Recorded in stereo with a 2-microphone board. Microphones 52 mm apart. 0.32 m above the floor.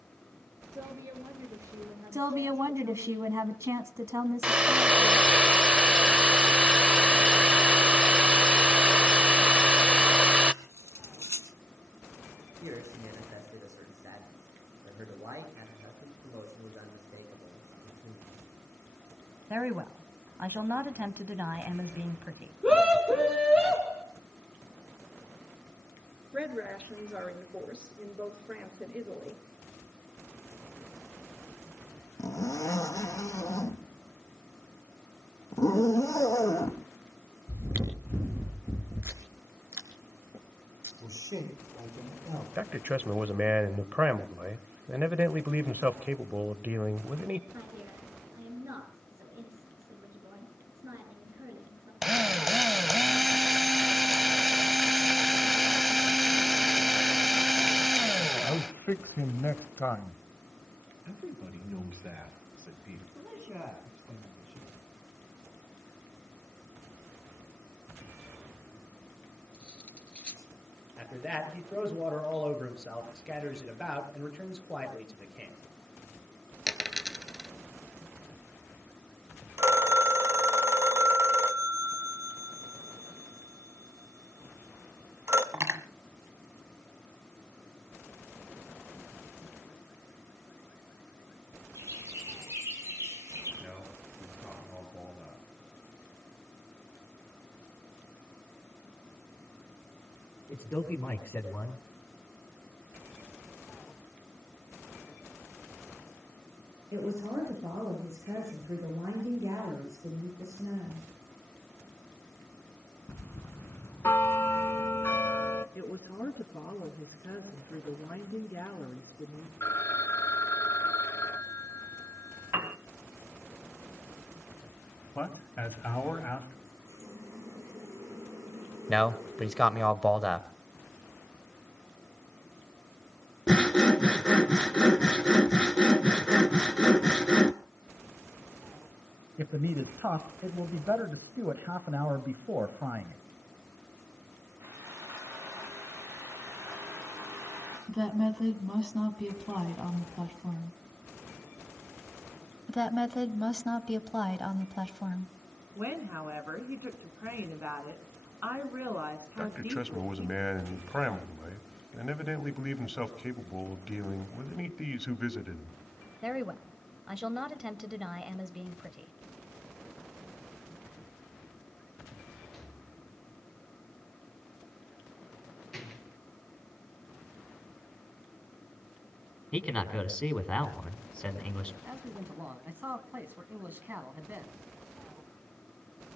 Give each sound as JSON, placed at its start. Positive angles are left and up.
{"t": 0.7, "sound": "a woman speaking", "side_deg": -75, "distance_m": 4.5}
{"t": 2.1, "sound": "a woman speaking", "side_deg": -65, "distance_m": 2.0}
{"t": 4.4, "sound": "a hair dryer", "side_deg": -20, "distance_m": 0.5}
{"t": 10.6, "sound": "cutlery clinking", "side_deg": 55, "distance_m": 1.9}
{"t": 12.6, "sound": "a man speaking", "side_deg": -70, "distance_m": 5.5}
{"t": 19.5, "sound": "a woman speaking", "side_deg": -30, "distance_m": 1.6}
{"t": 22.6, "sound": "a scream", "side_deg": -25, "distance_m": 3.0}
{"t": 26.3, "sound": "a woman speaking", "side_deg": -20, "distance_m": 5.0}
{"t": 32.2, "sound": "a zipper", "side_deg": 85, "distance_m": 3.0}
{"t": 37.5, "sound": "chewing", "side_deg": -45, "distance_m": 4.0}
{"t": 41.0, "sound": "a man speaking", "side_deg": -80, "distance_m": 7.0}
{"t": 42.5, "sound": "a man speaking", "side_deg": -30, "distance_m": 1.1}
{"t": 47.5, "sound": "a woman speaking", "side_deg": -60, "distance_m": 5.5}
{"t": 52.0, "sound": "a drill", "side_deg": -5, "distance_m": 1.7}
{"t": 58.4, "sound": "a man speaking", "side_deg": 35, "distance_m": 1.3}
{"t": 61.0, "sound": "a man speaking", "side_deg": -25, "distance_m": 5.5}
{"t": 63.1, "sound": "a man speaking", "side_deg": -30, "distance_m": 3.5}
{"t": 69.5, "sound": "cutlery clinking", "side_deg": 20, "distance_m": 2.5}
{"t": 71.0, "sound": "a man speaking", "side_deg": -5, "distance_m": 6.5}
{"t": 76.7, "sound": "a dropped coin", "side_deg": 0, "distance_m": 1.8}
{"t": 79.6, "sound": "a phone ringing", "side_deg": -55, "distance_m": 1.2}
{"t": 85.5, "sound": "cutlery clinking", "side_deg": -60, "distance_m": 1.5}
{"t": 91.8, "sound": "a bird", "side_deg": -50, "distance_m": 4.0}
{"t": 93.6, "sound": "a man speaking", "side_deg": -10, "distance_m": 6.5}
{"t": 100.5, "sound": "a man speaking", "side_deg": 25, "distance_m": 3.5}
{"t": 106.9, "sound": "a woman speaking", "side_deg": -70, "distance_m": 6.5}
{"t": 113.1, "sound": "a bell", "side_deg": 45, "distance_m": 0.9}
{"t": 115.8, "sound": "a woman speaking", "side_deg": 40, "distance_m": 3.5}
{"t": 119.6, "sound": "a phone ringing", "side_deg": 50, "distance_m": 2.0}
{"t": 122.5, "sound": "a piano", "side_deg": -55, "distance_m": 3.0}
{"t": 125.2, "sound": "a man speaking", "side_deg": 35, "distance_m": 2.0}
{"t": 126.7, "sound": "a running tap", "side_deg": -65, "distance_m": 9.5}
{"t": 128.9, "sound": "a man speaking", "side_deg": 5, "distance_m": 1.0}
{"t": 133.5, "sound": "sawing", "side_deg": 15, "distance_m": 0.8}
{"t": 139.4, "sound": "a man speaking", "side_deg": -40, "distance_m": 1.3}
{"t": 144.6, "sound": "sawing", "side_deg": -45, "distance_m": 7.5}
{"t": 147.9, "sound": "a woman speaking", "side_deg": -15, "distance_m": 2.5}
{"t": 152.7, "sound": "a woman speaking", "side_deg": 10, "distance_m": 1.8}
{"t": 155.8, "sound": "a woman speaking", "side_deg": -40, "distance_m": 3.0}
{"t": 159.4, "sound": "a man speaking", "side_deg": 0, "distance_m": 2.0}
{"t": 166.2, "sound": "a woman speaking", "side_deg": -10, "distance_m": 1.5}
{"t": 172.5, "sound": "a rattle", "side_deg": 0, "distance_m": 4.5}
{"t": 179.5, "sound": "a man speaking", "side_deg": 20, "distance_m": 3.0}
{"t": 181.8, "sound": "a man speaking", "side_deg": -35, "distance_m": 2.5}